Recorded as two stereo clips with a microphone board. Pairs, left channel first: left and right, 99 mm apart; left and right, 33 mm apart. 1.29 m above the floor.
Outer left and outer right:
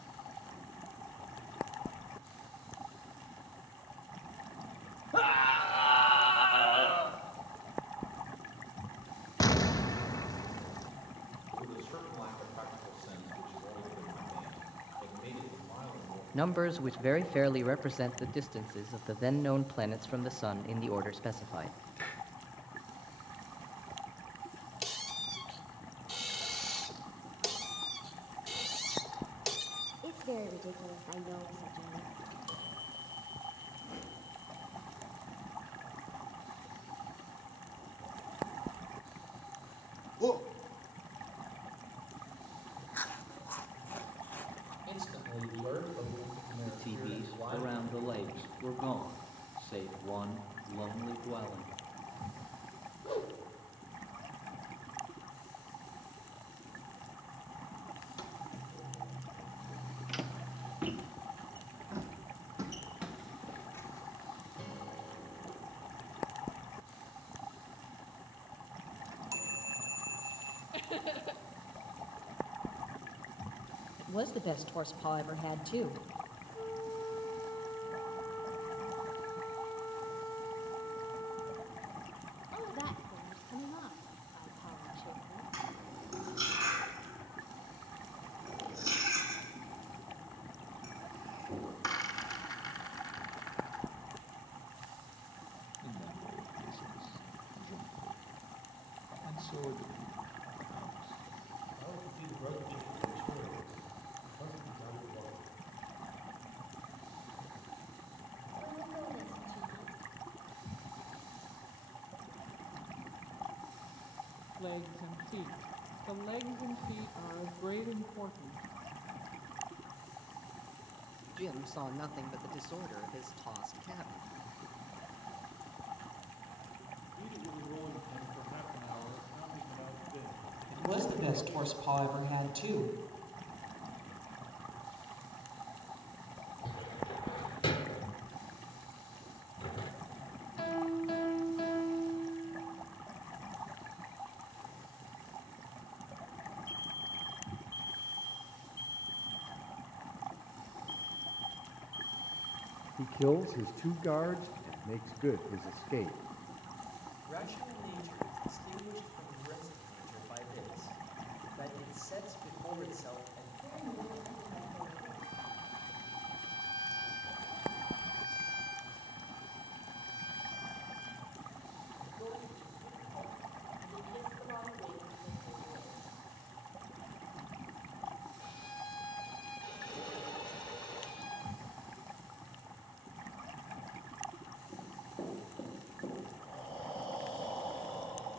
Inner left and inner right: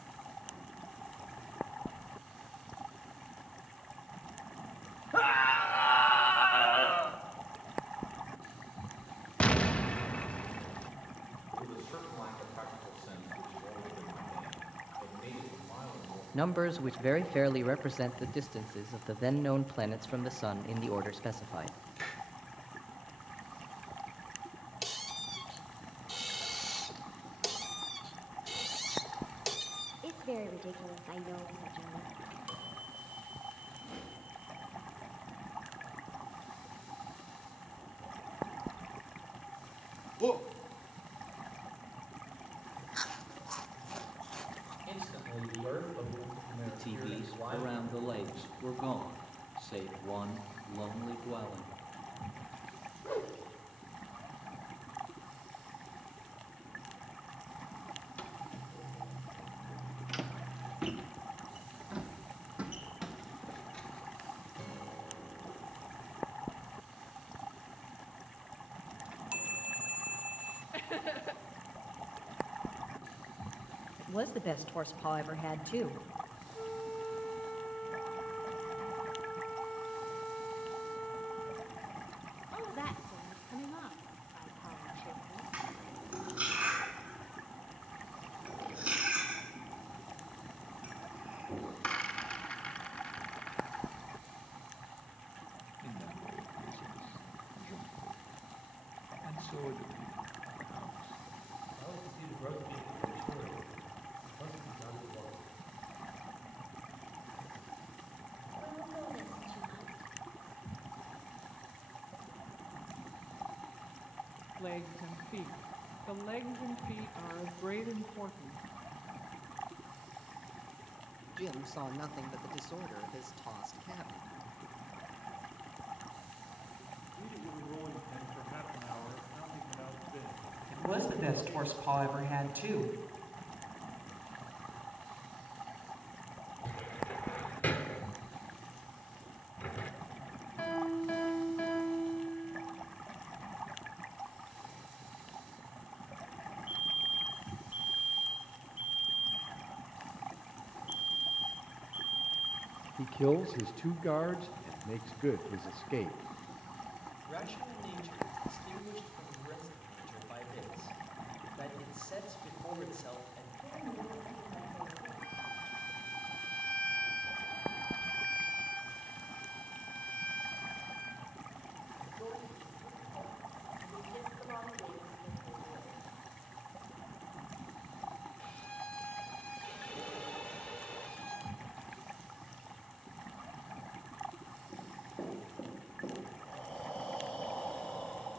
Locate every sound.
5.1 s a scream: 75° left (ahead or behind), 2.5 m; by 7.2 s 80° left, 3 m
9.4 s an explosion: 40° left (ahead or behind), 0.7 m
11.5 s a man speaking: 85° left, 5.5 m
16.3 s a man speaking: 5° right (ahead or behind), 0.8 m
22.0 s a hiss: 15° left (ahead or behind), 1.5 m
24.8 s a squeak: centre (ahead or behind), 1.4 m
30.0 s a woman speaking: 30° right (ahead or behind), 1.5 m
32.2 s a chime: 45° right (ahead or behind), 2.5 m
33.7 s a whoosh: 30° left (ahead or behind), 1.6 m
40.2 s a shout: 40° left (ahead or behind), 1.0 m
42.9 s chewing: 20° left (ahead or behind), 0.7 m
44.9 s a man speaking: 45° right (ahead or behind), 7.5 m
46.6 s a man speaking: 15° left (ahead or behind), 3 m
53.0 s a whoosh: 75° left (ahead or behind), 2 m
58.2 s footsteps: 45° left (ahead or behind), 1.8 m; by 63.6 s 35° right (ahead or behind), 4 m
63.0 s footsteps: 10° right (ahead or behind), 1.3 m; by 65.6 s 65° left (ahead or behind), 3 m
64.6 s a guitar: 10° left (ahead or behind), 4.5 m
69.0 s a chime: 35° right (ahead or behind), 0.8 m
70.7 s laughter: 75° left (ahead or behind), 1.4 m
74.0 s a man speaking: 55° left (ahead or behind), 1.2 m
76.5 s a flute: 40° left (ahead or behind), 1.9 m
82.5 s a woman speaking: 50° left (ahead or behind), 1.7 m
85.5 s cutlery clinking: 35° right (ahead or behind), 8 m
91.8 s a rattle: 40° left (ahead or behind), 2.5 m
95.8 s a man speaking: 50° left (ahead or behind), 1.5 m
101.7 s a man speaking: 80° left, 5.5 m
108.6 s a woman speaking: 25° right (ahead or behind), 6 m
114.6 s a woman speaking: 55° left (ahead or behind), 1.5 m
121.4 s a man speaking: 5° right (ahead or behind), 1.2 m
127.2 s a man speaking: 85° left, 2.5 m
130.7 s a man speaking: 65° right (ahead or behind), 3.5 m
136.7 s a cupboard door: 60° left (ahead or behind), 1.5 m
140.6 s a piano: 65° left (ahead or behind), 4 m
146.7 s a fire alarm: 40° right (ahead or behind), 5.5 m
153.0 s a man speaking: 25° left (ahead or behind), 0.7 m
157.3 s a man speaking: 30° left (ahead or behind), 3 m
163.6 s a woman speaking: 10° left (ahead or behind), 7 m
165.2 s a violin: 65° left (ahead or behind), 4.5 m
172.2 s a woman speaking: 80° left, 5.5 m
178.4 s a violin: 50° left (ahead or behind), 5 m
184.7 s running footsteps: 65° left (ahead or behind), 8.5 m
186.4 s breathing: 65° left (ahead or behind), 9 m